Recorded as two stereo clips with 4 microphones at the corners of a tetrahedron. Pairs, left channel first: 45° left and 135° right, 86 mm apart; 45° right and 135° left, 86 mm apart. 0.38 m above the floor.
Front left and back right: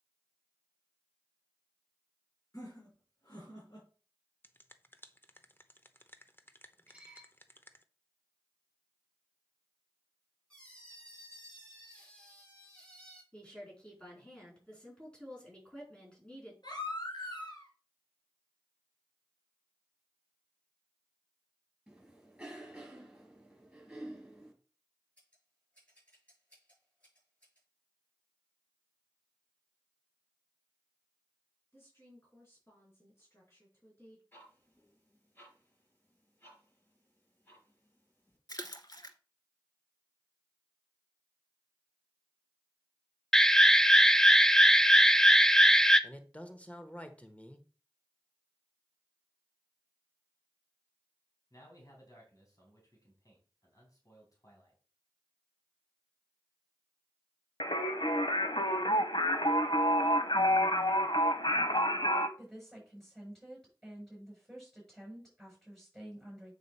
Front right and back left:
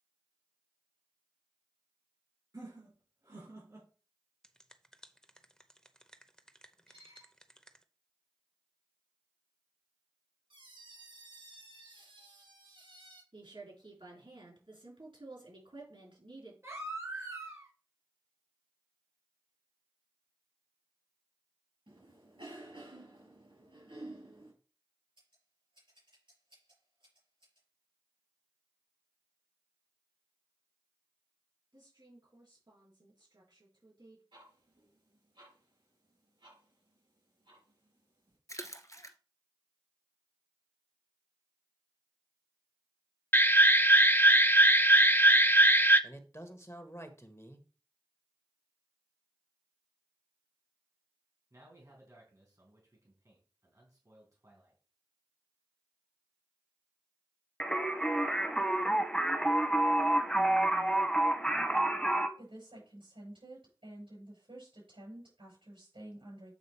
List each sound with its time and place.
2.5 s laughter: 95° left, 4.5 m; by 3.9 s 85° left, 3.5 m
4.4 s a finger snap: 30° left, 0.7 m
6.9 s dishes clattering: 145° left, 6 m
10.5 s a squeak: 125° left, 6.5 m
13.3 s a woman speaking: 125° left, 4.5 m
16.6 s a baby crying: 80° left, 2.5 m
21.9 s a cough: 140° left, 6 m
25.2 s scissors: 120° left, 6 m
31.7 s a woman speaking: 105° left, 5 m
34.3 s ticking: 110° left, 6.5 m
38.5 s a splash: 5° left, 0.9 m
43.3 s an alarm: 30° right, 0.5 m
46.0 s a man speaking: 20° right, 1.0 m
51.5 s a man speaking: 90° left, 3.5 m
57.6 s singing: 35° left, 0.8 m
62.4 s a woman speaking: 130° left, 6.5 m